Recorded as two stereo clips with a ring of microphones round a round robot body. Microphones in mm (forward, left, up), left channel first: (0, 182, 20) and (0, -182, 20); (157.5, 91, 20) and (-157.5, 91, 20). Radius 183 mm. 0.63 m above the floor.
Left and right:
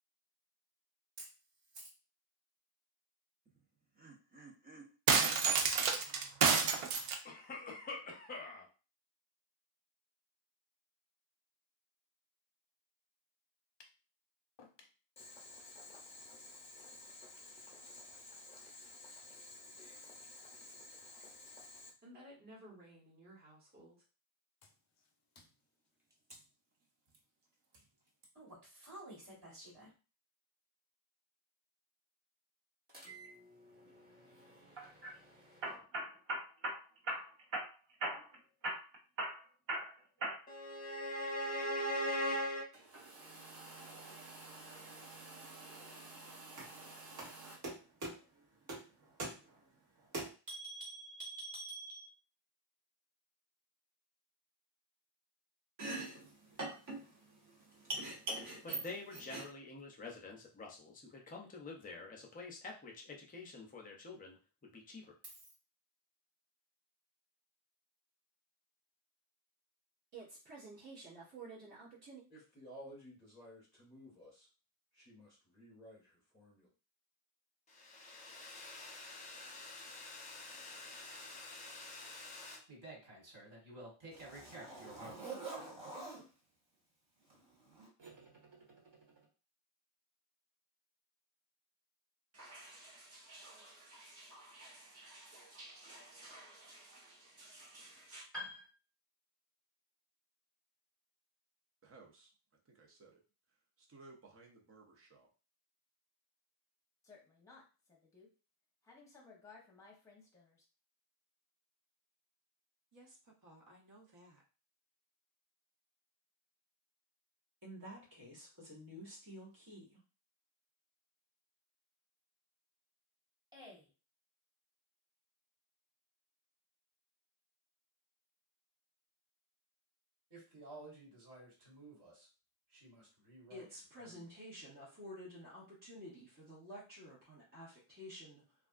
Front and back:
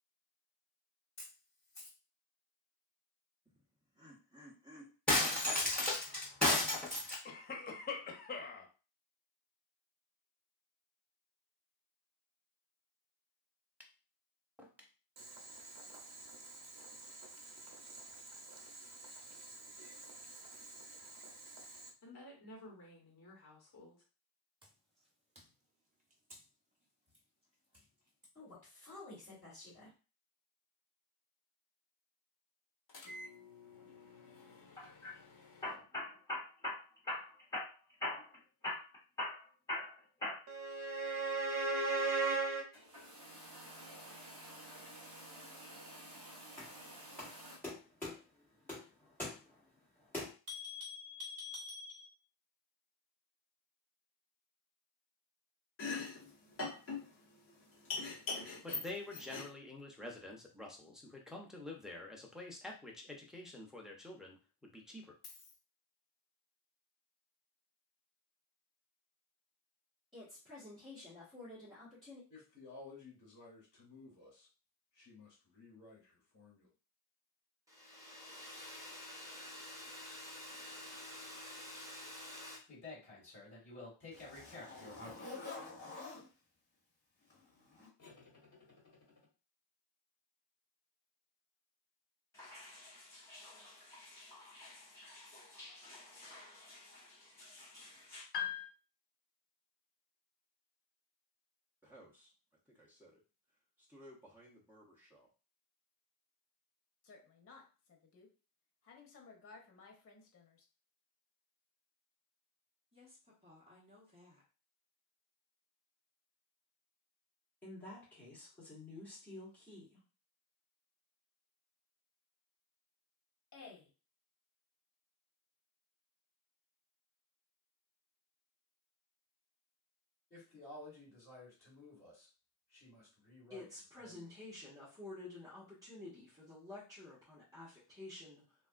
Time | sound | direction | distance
1.2 | a camera shutter | 70° right | 1.4 m
3.5 | laughter | 115° right | 0.7 m
5.1 | breaking glass | 85° right | 0.6 m
7.2 | a cough | 40° left | 0.7 m
13.8 | tapping | 95° left | 0.6 m
15.2 | boiling | 160° left | 0.7 m
22.0 | a woman speaking | 30° right | 1.1 m
24.6 | footsteps | 110° left | 0.9 m
28.4 | a woman speaking | 70° right | 1.9 m
32.9 | a microwave | 25° right | 1.0 m
34.8 | hammering | 80° right | 1.1 m
40.5 | a violin | 155° left | 0.6 m
42.7 | a hair dryer | 140° right | 0.8 m
46.6 | knocking | 80° right | 1.2 m
50.5 | a bell | 155° right | 1.1 m
55.8 | chopping | 50° right | 0.9 m
58.6 | a man speaking | 95° left | 0.6 m
65.2 | a dropped coin | 45° right | 1.2 m
70.1 | a woman speaking | 90° right | 1.4 m
72.3 | a man speaking | straight ahead | 1.5 m
77.7 | a hair dryer | 120° left | 0.8 m
82.7 | a man speaking | 70° right | 1.9 m
84.1 | a zipper | 75° right | 1.8 m
88.0 | cutlery clinking | 50° right | 1.2 m
92.3 | dripping | 75° right | 1.4 m
98.3 | a piano | straight ahead | 1.2 m
101.8 | a man speaking | 100° right | 0.6 m
107.0 | a woman speaking | 10° left | 0.9 m
112.9 | a woman speaking | 110° right | 1.0 m
117.6 | a woman speaking | 85° right | 1.7 m
123.5 | a woman speaking | 15° right | 1.4 m
130.3 | a man speaking | 70° right | 1.8 m
133.5 | a woman speaking | 115° right | 1.2 m